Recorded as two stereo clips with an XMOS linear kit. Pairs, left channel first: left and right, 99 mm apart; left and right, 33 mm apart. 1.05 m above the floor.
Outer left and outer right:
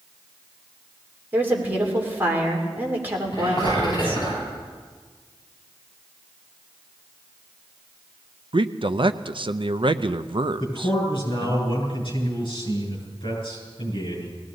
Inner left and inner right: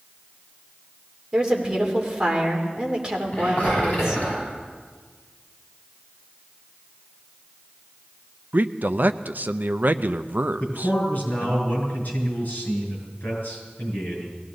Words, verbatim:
There was a beautiful fire, and the kettle boiled hot. Greek delectus and the irregular verbs. The court was now one continual scene of fetes and gaiety.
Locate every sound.
1.3 s a woman speaking: 20° right (ahead or behind), 3 m
3.3 s whispering: 45° left (ahead or behind), 8.5 m
8.5 s a man speaking: 55° right (ahead or behind), 0.6 m
10.6 s a man speaking: 55° left (ahead or behind), 6 m